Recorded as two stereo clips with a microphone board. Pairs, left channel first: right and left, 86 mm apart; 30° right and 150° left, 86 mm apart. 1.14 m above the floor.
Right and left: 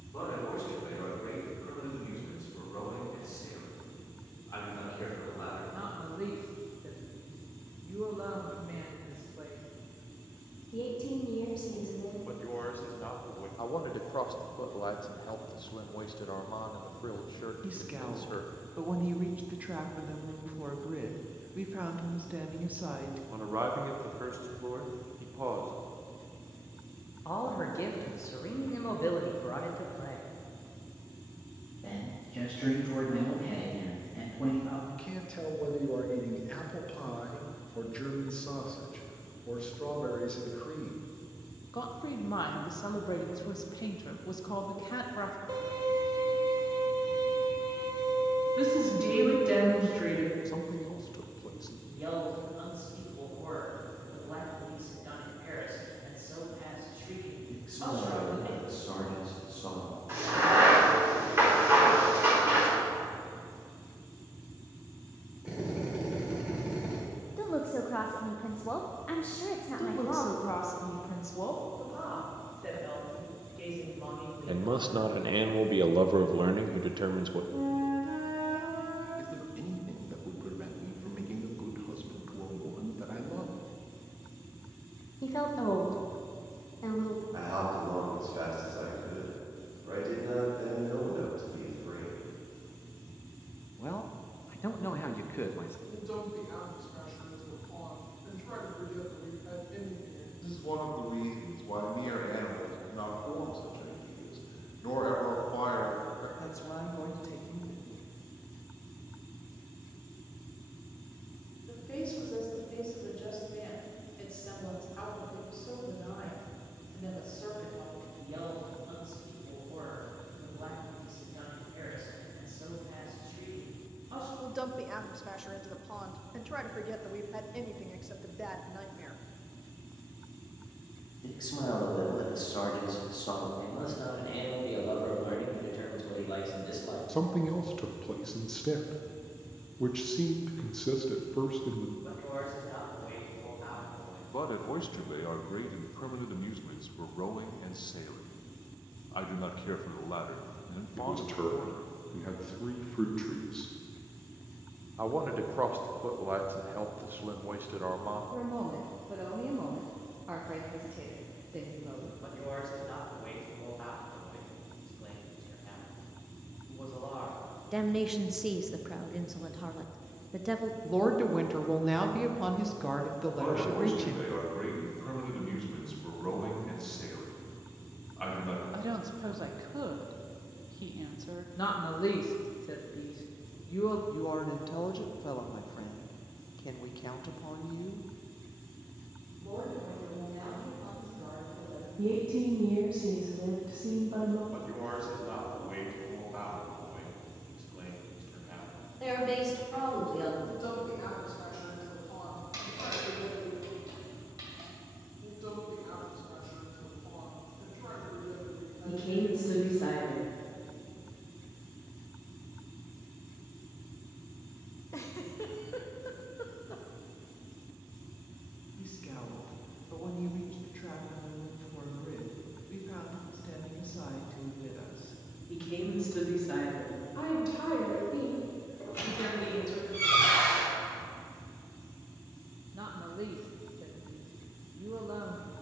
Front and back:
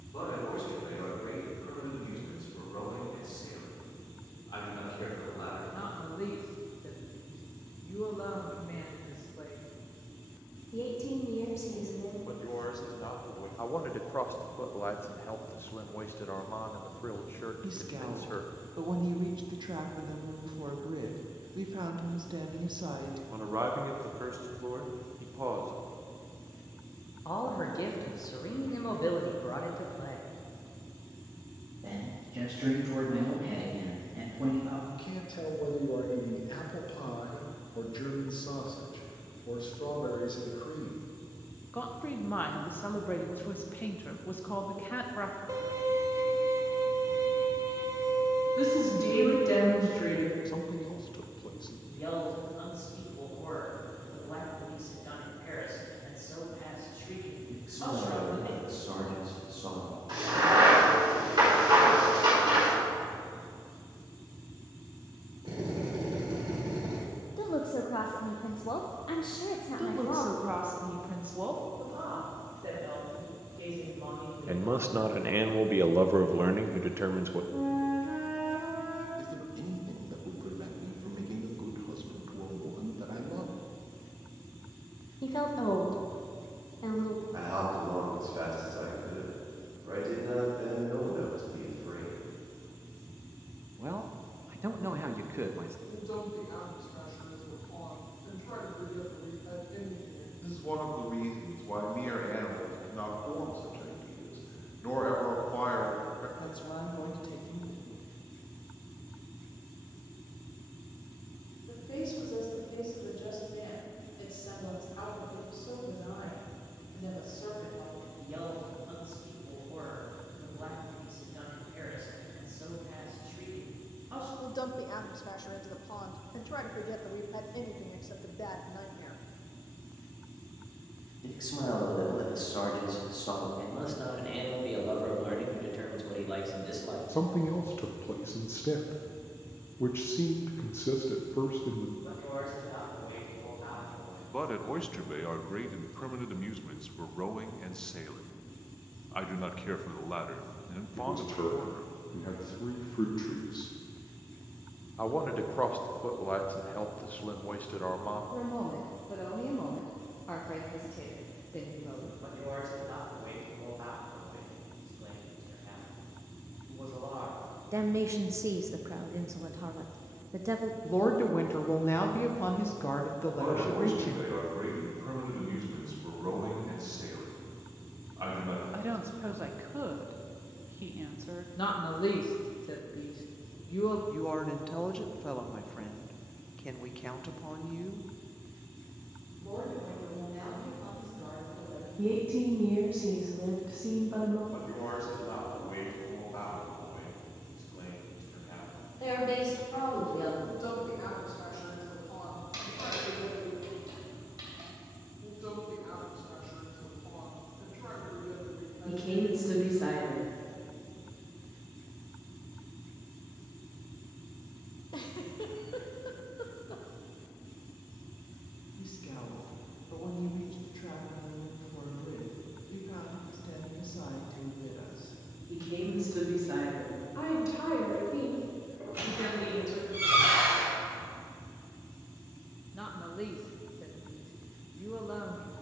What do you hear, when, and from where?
0.1 s a man speaking: 50° right, 3.5 m
5.7 s a woman speaking: 25° left, 0.9 m
10.7 s a woman speaking: 80° right, 2 m
12.3 s a man speaking: 30° right, 1.0 m
13.6 s a man speaking: 90° right, 0.6 m
17.6 s a woman speaking: 160° left, 0.8 m
23.3 s a man speaking: 125° left, 0.8 m
27.2 s a man speaking: 50° right, 0.9 m
31.8 s a man speaking: 165° right, 1.5 m
34.9 s a man speaking: 15° right, 1.2 m
41.7 s a woman speaking: 90° right, 0.8 m
45.5 s a violin: 110° left, 0.9 m
48.6 s a woman speaking: 15° left, 2 m
50.5 s a man speaking: 55° right, 0.8 m
51.9 s a man speaking: 25° left, 3.5 m
57.5 s a man speaking: 165° right, 1.3 m
60.1 s a crack: 145° left, 3.5 m
65.5 s a drill: 165° left, 3 m
67.4 s a woman speaking: 20° right, 0.5 m
69.8 s a woman speaking: 140° right, 0.9 m
71.8 s a woman speaking: 175° left, 3.5 m
74.5 s a man speaking: 95° left, 0.5 m
77.5 s a flute: 75° left, 1.2 m
79.2 s a man speaking: 160° left, 1.1 m
85.2 s a woman speaking: 50° right, 1.0 m
87.3 s a man speaking: 115° left, 2.5 m
93.8 s a man speaking: 150° right, 0.6 m
95.9 s a woman speaking: straight ahead, 2.5 m
100.4 s a man speaking: 95° right, 1.2 m
106.4 s a man speaking: 40° right, 0.9 m
111.7 s a woman speaking: 15° right, 2.5 m
118.2 s a man speaking: 85° left, 2 m
124.4 s a woman speaking: 5° left, 0.7 m
131.2 s a man speaking: 60° right, 1.6 m
133.6 s a man speaking: 120° right, 2 m
137.1 s a man speaking: 10° right, 0.6 m
142.0 s a man speaking: 30° right, 3.5 m
144.3 s a man speaking: 110° right, 0.5 m
151.0 s a man speaking: 10° right, 0.9 m
155.0 s a man speaking: 35° left, 0.7 m
158.3 s a woman speaking: 30° left, 0.8 m
162.2 s a man speaking: 170° right, 2.5 m
167.7 s a woman speaking: 170° left, 0.5 m
170.8 s a woman speaking: 5° left, 0.7 m
173.3 s a man speaking: 175° right, 2 m
178.7 s a woman speaking: 100° left, 0.7 m
181.6 s a woman speaking: 55° right, 0.7 m
184.1 s a woman speaking: 110° right, 0.6 m
189.4 s a woman speaking: 70° left, 2.5 m
192.0 s a woman speaking: 85° left, 1.1 m
194.5 s a man speaking: 15° left, 2.5 m
199.0 s a woman speaking: straight ahead, 3 m
200.4 s a woman speaking: 65° right, 3 m
202.5 s crushing: 120° left, 2 m
205.2 s a woman speaking: 75° left, 3 m
208.9 s a woman speaking: 120° right, 1.1 m
214.9 s a giggle: 40° right, 0.7 m
218.8 s a woman speaking: 20° right, 1.6 m
225.5 s a woman speaking: 170° right, 2.5 m
227.2 s a woman speaking: 70° right, 2.5 m
228.8 s a squeak: 150° right, 2.5 m
232.7 s a woman speaking: 60° left, 0.6 m